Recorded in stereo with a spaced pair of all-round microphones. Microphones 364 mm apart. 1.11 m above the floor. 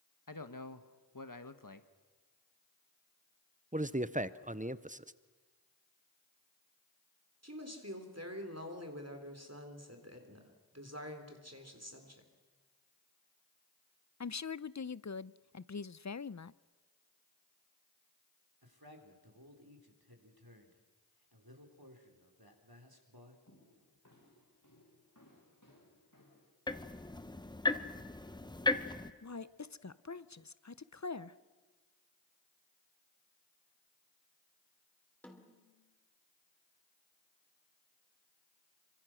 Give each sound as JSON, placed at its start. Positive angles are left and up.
{"t": 0.3, "sound": "a man speaking", "side_deg": 60, "distance_m": 1.4}
{"t": 3.7, "sound": "a man speaking", "side_deg": -20, "distance_m": 0.6}
{"t": 7.4, "sound": "a woman speaking", "side_deg": -45, "distance_m": 3.5}
{"t": 14.2, "sound": "a woman speaking", "side_deg": 50, "distance_m": 0.5}
{"t": 18.6, "sound": "a man speaking", "side_deg": -80, "distance_m": 4.0}
{"t": 23.5, "sound": "footsteps", "side_deg": 50, "distance_m": 8.0}
{"t": 26.7, "sound": "ticking", "side_deg": 10, "distance_m": 1.0}
{"t": 29.2, "sound": "a woman speaking", "side_deg": 50, "distance_m": 0.7}
{"t": 35.2, "sound": "a snare drum", "side_deg": 5, "distance_m": 3.0}